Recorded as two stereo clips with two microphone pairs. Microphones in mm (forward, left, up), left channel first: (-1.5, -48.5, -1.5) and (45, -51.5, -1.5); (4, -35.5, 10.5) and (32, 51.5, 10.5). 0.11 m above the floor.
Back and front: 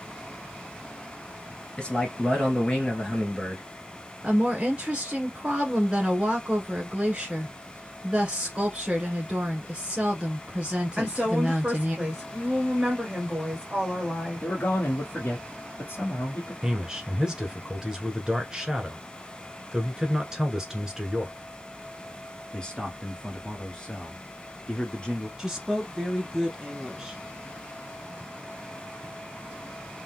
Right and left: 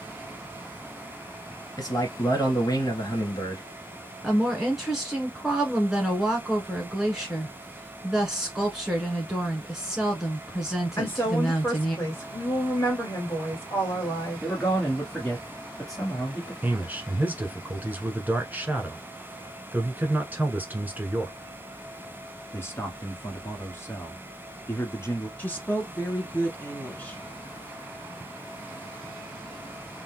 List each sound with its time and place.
1.8 s a man speaking: 120° right, 1.6 m
4.2 s a woman speaking: straight ahead, 1.2 m
11.0 s a woman speaking: 60° right, 2 m
14.4 s a man speaking: 175° left, 1.3 m
16.6 s a man speaking: 40° left, 1.1 m
22.5 s a man speaking: 130° right, 1.3 m
25.4 s a woman speaking: 65° right, 1.1 m